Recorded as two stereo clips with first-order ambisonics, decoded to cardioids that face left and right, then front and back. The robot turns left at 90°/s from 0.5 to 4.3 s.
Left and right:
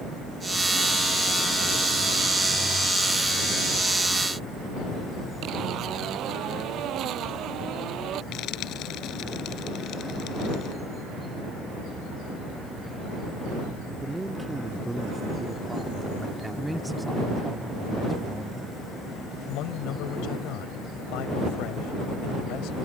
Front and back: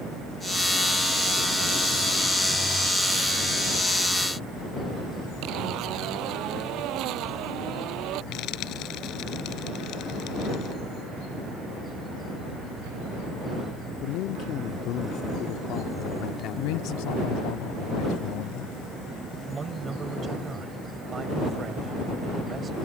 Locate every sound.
5.4 s a zipper: 140° right
8.3 s frying: 45° left
14.0 s a man speaking: 5° right
16.6 s a man speaking: straight ahead
19.5 s a man speaking: 110° left